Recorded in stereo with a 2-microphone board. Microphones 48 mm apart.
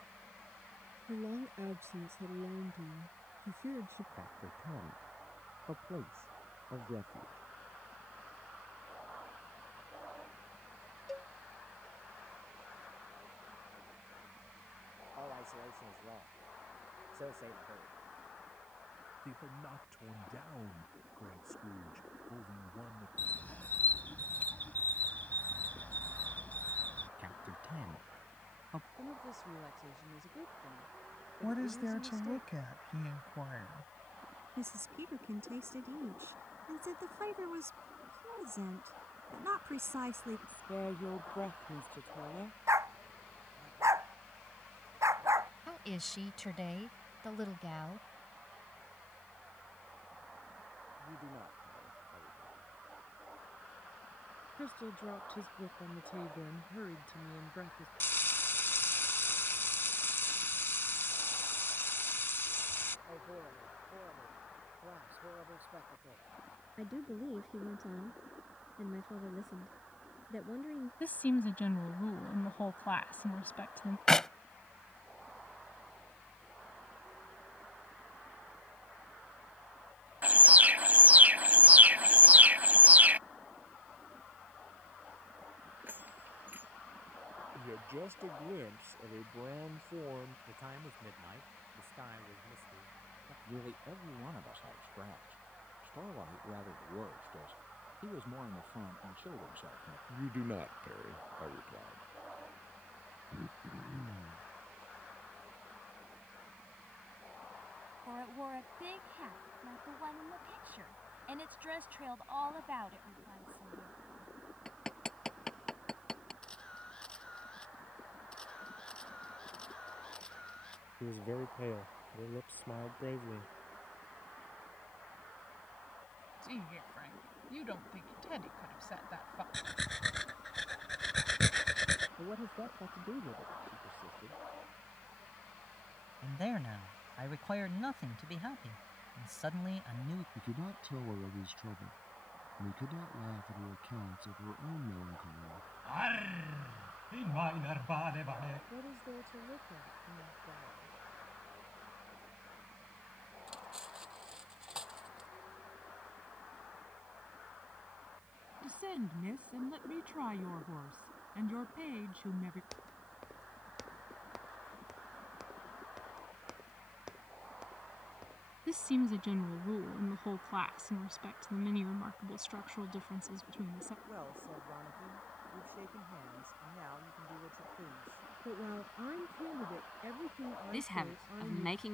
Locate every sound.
1.1 s a woman speaking: 65° right (ahead or behind)
4.1 s a man speaking: 60° right (ahead or behind)
11.1 s a cowbell: 5° left (ahead or behind)
15.2 s a man speaking: 70° right (ahead or behind)
19.2 s a man speaking: 5° left (ahead or behind)
23.2 s a squeak: 35° left (ahead or behind)
27.2 s a man speaking: 35° right (ahead or behind)
29.0 s a woman speaking: 5° right (ahead or behind)
31.4 s a woman speaking: 5° left (ahead or behind)
34.6 s a woman speaking: 65° right (ahead or behind)
40.5 s a woman speaking: 35° left (ahead or behind)
42.7 s a dog barking: 80° right
45.7 s a woman speaking: centre (ahead or behind)
51.0 s a man speaking: 70° right (ahead or behind)
54.6 s a woman speaking: 30° left (ahead or behind)
58.0 s frying: 55° left (ahead or behind)
63.1 s a man speaking: 40° right (ahead or behind)
66.8 s a woman speaking: 5° right (ahead or behind)
71.0 s a woman speaking: 35° left (ahead or behind)
74.1 s a clap: 10° left (ahead or behind)
80.2 s an alarm: 35° right (ahead or behind)
85.8 s a bell: 40° right (ahead or behind)
87.5 s a man speaking: 55° right (ahead or behind)
90.5 s a man speaking: 60° right (ahead or behind)
93.5 s a man speaking: 35° right (ahead or behind)
100.1 s a man speaking: 35° right (ahead or behind)
103.3 s throat clearing: 20° right (ahead or behind)
108.1 s a woman speaking: 35° right (ahead or behind)
114.7 s hammering: 10° left (ahead or behind)
116.4 s a camera shutter: 15° left (ahead or behind)
121.0 s a man speaking: 35° left (ahead or behind)
126.4 s a woman speaking: 20° left (ahead or behind)
129.5 s breathing: 5° left (ahead or behind)
132.2 s a man speaking: 35° right (ahead or behind)
136.2 s a man speaking: 5° right (ahead or behind)
140.3 s a man speaking: 30° right (ahead or behind)
145.8 s singing: 20° right (ahead or behind)
148.7 s a woman speaking: 80° right
153.5 s cutlery clinking: 15° right (ahead or behind)
158.6 s a woman speaking: 30° right (ahead or behind)
162.7 s footsteps: 5° left (ahead or behind); by 168.4 s 20° right (ahead or behind)
168.7 s a woman speaking: 15° right (ahead or behind)
174.1 s a man speaking: 45° right (ahead or behind)
178.4 s a woman speaking: 60° right (ahead or behind)
180.7 s a woman speaking: 10° left (ahead or behind)